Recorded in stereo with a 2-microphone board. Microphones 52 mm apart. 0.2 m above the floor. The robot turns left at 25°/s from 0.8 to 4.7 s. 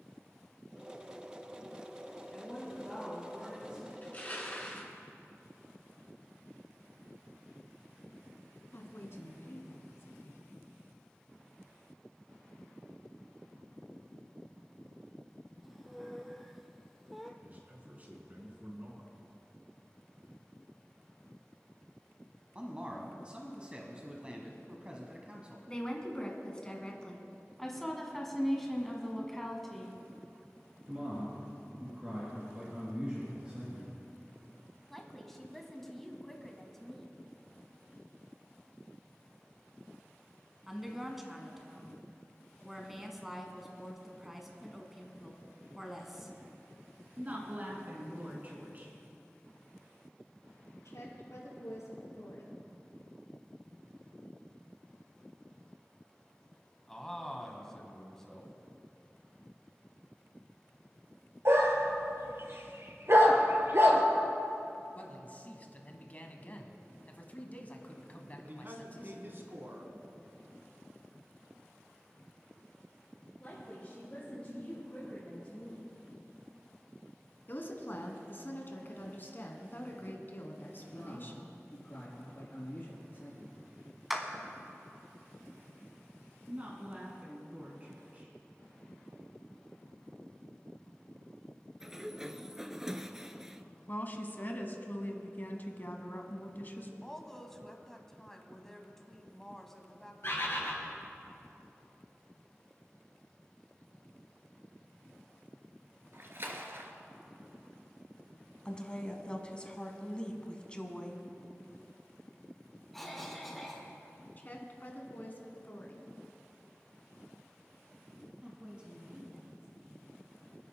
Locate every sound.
2.3 s a woman speaking: 20° left, 3 m; by 3.9 s 20° right, 3 m
4.0 s crushing: 40° left (ahead or behind), 2.5 m; by 4.9 s 25° left (ahead or behind), 2.5 m
8.7 s a woman speaking: 55° left (ahead or behind), 1.9 m
15.6 s a squeak: centre (ahead or behind), 0.9 m
17.4 s a man speaking: 35° right (ahead or behind), 2.5 m
22.6 s a man speaking: 25° right (ahead or behind), 1.2 m
25.7 s a woman speaking: 20° left (ahead or behind), 2.0 m
27.6 s a woman speaking: 5° left (ahead or behind), 1.5 m
30.9 s a man speaking: 25° right (ahead or behind), 3.5 m
34.9 s a woman speaking: 5° left (ahead or behind), 1.3 m
40.7 s a woman speaking: 5° right (ahead or behind), 1.4 m
47.2 s a woman speaking: 35° right (ahead or behind), 2.5 m
50.9 s a woman speaking: 75° left (ahead or behind), 4.5 m
56.9 s a man speaking: 10° left (ahead or behind), 1.7 m
61.5 s a dog barking: 55° right (ahead or behind), 1.7 m
65.0 s a man speaking: 30° left (ahead or behind), 1.3 m
68.4 s a man speaking: 45° right (ahead or behind), 1.8 m
73.4 s a woman speaking: 25° left (ahead or behind), 3.5 m
77.5 s a woman speaking: 45° left (ahead or behind), 1.9 m
80.9 s a man speaking: 50° left (ahead or behind), 4.5 m
84.1 s a clap: 5° right (ahead or behind), 1.6 m
86.5 s a woman speaking: 30° right (ahead or behind), 1.6 m
91.8 s a sliding door: 10° right (ahead or behind), 0.6 m
93.9 s a woman speaking: 40° left (ahead or behind), 1.3 m
97.0 s a woman speaking: 10° left (ahead or behind), 1.2 m
100.2 s a bird: 55° left (ahead or behind), 3.5 m
106.1 s a splash: 50° right (ahead or behind), 1.2 m
108.7 s a woman speaking: 20° left (ahead or behind), 1.3 m
112.9 s a cough: 5° left (ahead or behind), 5 m
114.4 s a woman speaking: 40° left (ahead or behind), 2 m
118.4 s a woman speaking: 20° right (ahead or behind), 4.5 m